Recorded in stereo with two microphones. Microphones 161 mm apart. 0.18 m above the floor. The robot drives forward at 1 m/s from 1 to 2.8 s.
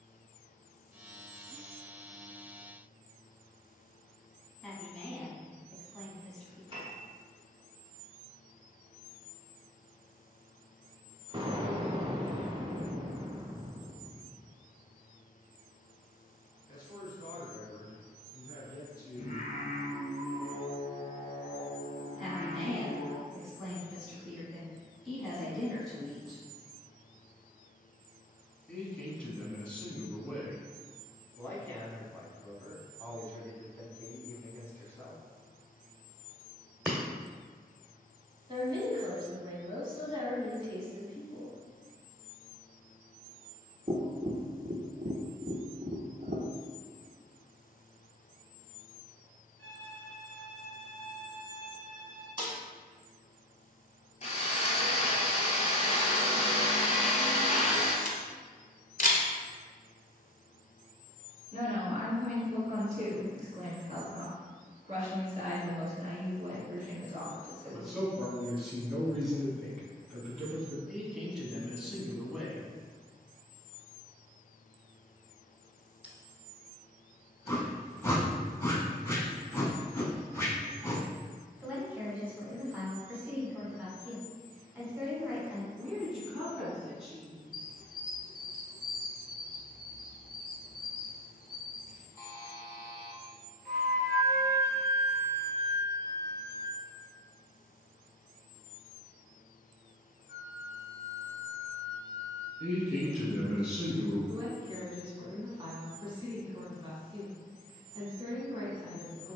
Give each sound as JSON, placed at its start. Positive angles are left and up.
{"t": 4.6, "sound": "a woman speaking", "side_deg": 0, "distance_m": 1.2}
{"t": 6.7, "sound": "a piano", "side_deg": -35, "distance_m": 2.0}
{"t": 11.3, "sound": "an explosion", "side_deg": -35, "distance_m": 0.5}
{"t": 16.7, "sound": "a man speaking", "side_deg": 25, "distance_m": 1.1}
{"t": 19.2, "sound": "singing", "side_deg": 50, "distance_m": 0.8}
{"t": 22.2, "sound": "a woman speaking", "side_deg": 0, "distance_m": 1.7}
{"t": 28.7, "sound": "a man speaking", "side_deg": 5, "distance_m": 1.2}
{"t": 31.4, "sound": "a man speaking", "side_deg": 15, "distance_m": 1.1}
{"t": 36.9, "sound": "breaking glass", "side_deg": -5, "distance_m": 1.2}
{"t": 38.5, "sound": "a woman speaking", "side_deg": -30, "distance_m": 1.1}
{"t": 43.9, "sound": "tapping", "side_deg": -50, "distance_m": 1.1}
{"t": 49.6, "sound": "a violin", "side_deg": 15, "distance_m": 1.6}
{"t": 52.4, "sound": "a snare drum", "side_deg": -30, "distance_m": 1.0}
{"t": 54.2, "sound": "sawing", "side_deg": 45, "distance_m": 0.9}
{"t": 58.0, "sound": "a camera shutter", "side_deg": 55, "distance_m": 0.7}
{"t": 61.5, "sound": "a woman speaking", "side_deg": -50, "distance_m": 1.8}
{"t": 67.7, "sound": "a man speaking", "side_deg": 0, "distance_m": 1.7}
{"t": 70.9, "sound": "a man speaking", "side_deg": 0, "distance_m": 1.0}
{"t": 76.0, "sound": "a bell", "side_deg": -45, "distance_m": 0.8}
{"t": 77.5, "sound": "a whoosh", "side_deg": 15, "distance_m": 0.7}
{"t": 81.6, "sound": "a woman speaking", "side_deg": -10, "distance_m": 1.7}
{"t": 85.7, "sound": "a woman speaking", "side_deg": -5, "distance_m": 1.5}
{"t": 87.5, "sound": "a squeak", "side_deg": 55, "distance_m": 0.7}
{"t": 92.2, "sound": "a buzzer", "side_deg": 20, "distance_m": 0.9}
{"t": 93.7, "sound": "a flute", "side_deg": 5, "distance_m": 1.9}
{"t": 100.3, "sound": "a flute", "side_deg": -25, "distance_m": 0.5}
{"t": 102.6, "sound": "a man speaking", "side_deg": -10, "distance_m": 1.6}
{"t": 104.3, "sound": "a woman speaking", "side_deg": -30, "distance_m": 1.5}